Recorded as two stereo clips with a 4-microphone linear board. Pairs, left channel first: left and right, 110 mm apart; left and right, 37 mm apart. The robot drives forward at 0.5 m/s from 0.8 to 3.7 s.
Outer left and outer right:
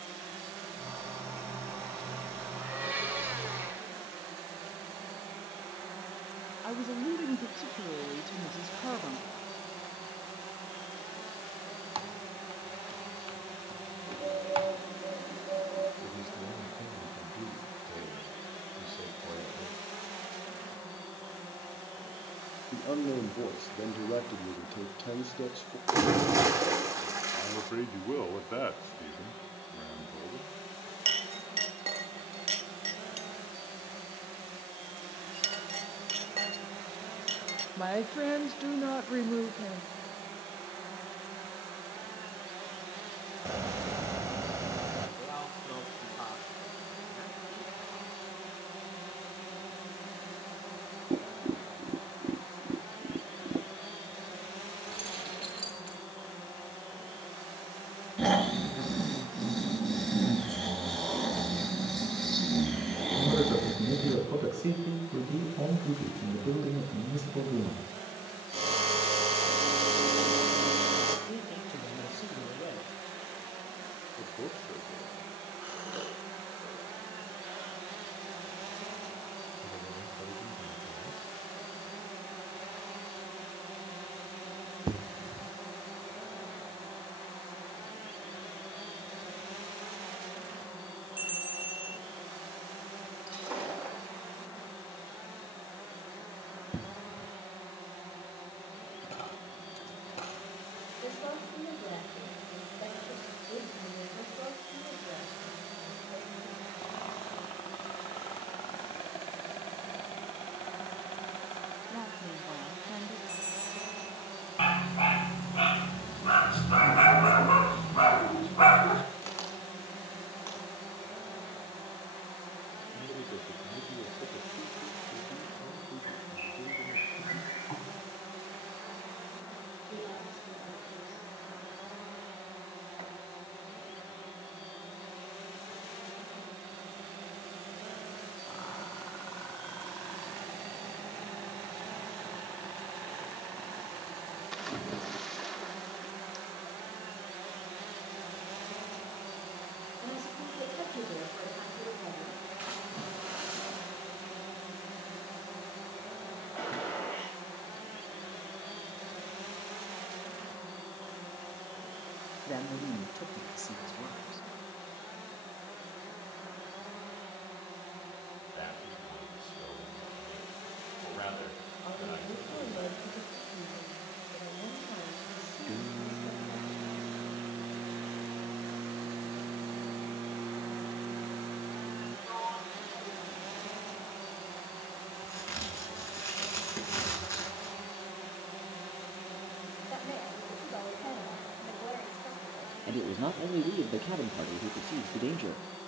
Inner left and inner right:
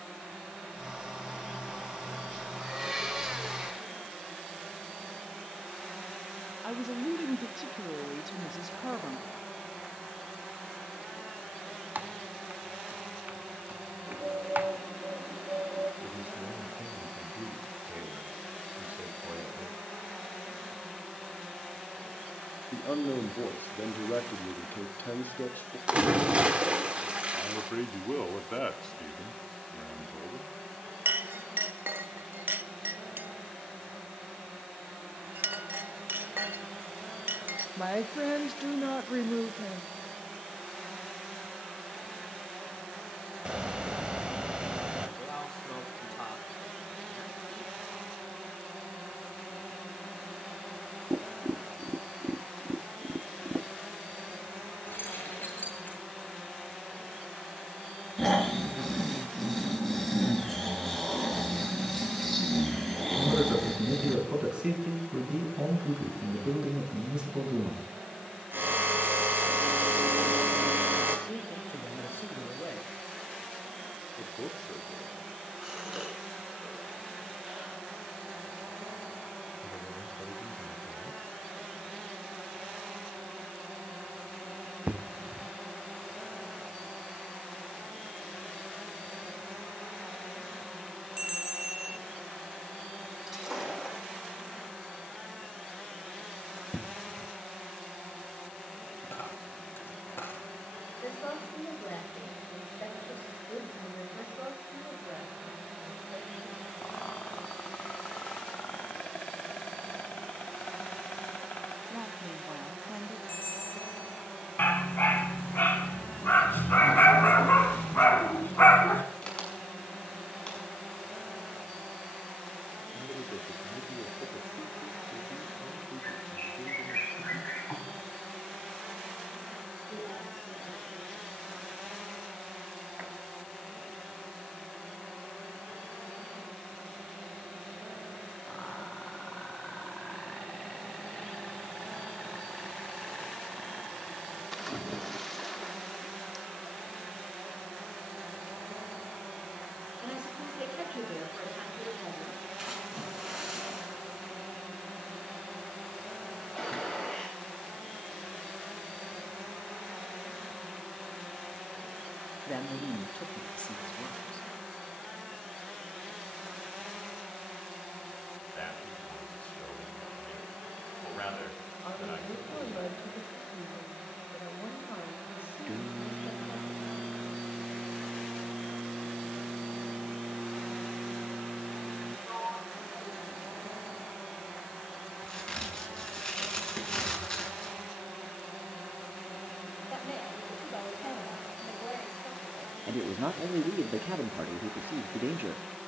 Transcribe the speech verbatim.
I was alluding particularly to Missus Carbon. It is one thing to do, Taylor, he said quietly. The unknown voice then directed me to take ten steps forward. I'm afraid you will at that, Stephen, Ram told him. My friends, do not remove him. They all smoked and talked. Murder is an issue of public safety with the armed groups in the building of Municipal Duma. Please wait for them at a signal away. The books are there. Are there any soldiers in the cars? Retrostheography infectious is retrostheography infectious. Ralph, meanwhile, handed. Members of the Committee of Public Safety review armed duty in the building of. The atmosphere alters. And I suppose they kept you there for a time to recover? Then they even took me to see his works. That was one bestowed in my name. Or rather, I that I therefore led to the conclusion that at one time the city must have had. That man with the two dollar Panama and the glaring spectacles. And it was not only we of the cabin party who perceived the danger.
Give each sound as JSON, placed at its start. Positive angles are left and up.
{"t": 2.5, "sound": "a blender", "side_deg": -15, "distance_m": 3.0}
{"t": 6.6, "sound": "a woman speaking", "side_deg": -5, "distance_m": 0.9}
{"t": 11.9, "sound": "typing on a keyboard", "side_deg": -55, "distance_m": 1.5}
{"t": 14.1, "sound": "a bird", "side_deg": -35, "distance_m": 1.5}
{"t": 16.0, "sound": "a man speaking", "side_deg": -45, "distance_m": 2.5}
{"t": 22.7, "sound": "a man speaking", "side_deg": 60, "distance_m": 1.4}
{"t": 25.9, "sound": "a splash", "side_deg": -30, "distance_m": 1.8}
{"t": 27.3, "sound": "a man speaking", "side_deg": 20, "distance_m": 1.1}
{"t": 31.1, "sound": "a clink", "side_deg": -70, "distance_m": 0.7}
{"t": 37.8, "sound": "a woman speaking", "side_deg": -5, "distance_m": 0.7}
{"t": 43.5, "sound": "a bird", "side_deg": -30, "distance_m": 1.7}
{"t": 45.2, "sound": "a man speaking", "side_deg": 15, "distance_m": 2.5}
{"t": 51.1, "sound": "tapping", "side_deg": -65, "distance_m": 0.6}
{"t": 54.9, "sound": "keys jangling", "side_deg": 55, "distance_m": 7.5}
{"t": 58.2, "sound": "snoring", "side_deg": 5, "distance_m": 3.5}
{"t": 63.2, "sound": "a man speaking", "side_deg": -30, "distance_m": 5.5}
{"t": 68.5, "sound": "a drill", "side_deg": -75, "distance_m": 5.5}
{"t": 71.2, "sound": "a man speaking", "side_deg": 75, "distance_m": 4.0}
{"t": 74.2, "sound": "a man speaking", "side_deg": 15, "distance_m": 1.2}
{"t": 75.6, "sound": "a gasp", "side_deg": -15, "distance_m": 5.0}
{"t": 79.6, "sound": "a man speaking", "side_deg": 45, "distance_m": 2.5}
{"t": 84.9, "sound": "an explosion", "side_deg": -40, "distance_m": 0.6}
{"t": 91.2, "sound": "a bell", "side_deg": -15, "distance_m": 0.8}
{"t": 93.3, "sound": "breaking glass", "side_deg": -10, "distance_m": 10.0}
{"t": 96.7, "sound": "an explosion", "side_deg": 30, "distance_m": 2.0}
{"t": 99.0, "sound": "a dropped coin", "side_deg": 80, "distance_m": 4.5}
{"t": 101.0, "sound": "a woman speaking", "side_deg": 60, "distance_m": 4.0}
{"t": 104.1, "sound": "a woman speaking", "side_deg": -40, "distance_m": 5.0}
{"t": 106.8, "sound": "a rattle", "side_deg": 60, "distance_m": 1.9}
{"t": 111.9, "sound": "a woman speaking", "side_deg": -15, "distance_m": 1.0}
{"t": 113.3, "sound": "a bell", "side_deg": 85, "distance_m": 5.0}
{"t": 114.6, "sound": "a dog barking", "side_deg": 60, "distance_m": 2.0}
{"t": 119.2, "sound": "a crack", "side_deg": 25, "distance_m": 6.5}
{"t": 122.9, "sound": "a man speaking", "side_deg": 65, "distance_m": 1.5}
{"t": 126.0, "sound": "a bird", "side_deg": 60, "distance_m": 4.5}
{"t": 129.9, "sound": "a woman speaking", "side_deg": -5, "distance_m": 8.5}
{"t": 133.0, "sound": "a clap", "side_deg": -55, "distance_m": 5.0}
{"t": 138.5, "sound": "a rattle", "side_deg": 15, "distance_m": 9.5}
{"t": 144.5, "sound": "a splash", "side_deg": 5, "distance_m": 1.6}
{"t": 150.0, "sound": "a woman speaking", "side_deg": -30, "distance_m": 7.5}
{"t": 152.6, "sound": "a splash", "side_deg": -15, "distance_m": 6.5}
{"t": 156.6, "sound": "a gunshot", "side_deg": 20, "distance_m": 5.0}
{"t": 162.5, "sound": "a man speaking", "side_deg": 30, "distance_m": 1.4}
{"t": 168.6, "sound": "a man speaking", "side_deg": 45, "distance_m": 5.0}
{"t": 171.8, "sound": "a woman speaking", "side_deg": 75, "distance_m": 4.0}
{"t": 175.7, "sound": "singing", "side_deg": -25, "distance_m": 0.5}
{"t": 182.3, "sound": "a sliding door", "side_deg": 5, "distance_m": 0.5}
{"t": 185.2, "sound": "a crack", "side_deg": 25, "distance_m": 5.5}
{"t": 189.9, "sound": "a woman speaking", "side_deg": 20, "distance_m": 3.5}
{"t": 192.9, "sound": "a man speaking", "side_deg": -65, "distance_m": 1.0}